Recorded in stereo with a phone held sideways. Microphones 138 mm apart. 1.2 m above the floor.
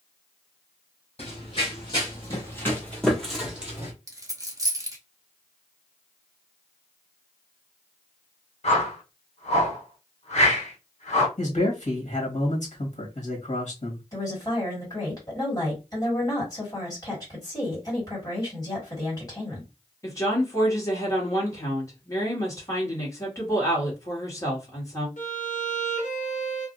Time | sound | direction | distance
1.2 | running footsteps | 45° left (ahead or behind) | 1.8 m
4.1 | a dropped coin | 25° right (ahead or behind) | 0.6 m
8.6 | a whoosh | 60° left (ahead or behind) | 1.5 m
11.4 | a man speaking | 65° left (ahead or behind) | 1.4 m
14.1 | a woman speaking | 25° left (ahead or behind) | 1.7 m
20.0 | a woman speaking | 25° left (ahead or behind) | 1.3 m
25.2 | a violin | 80° left | 0.9 m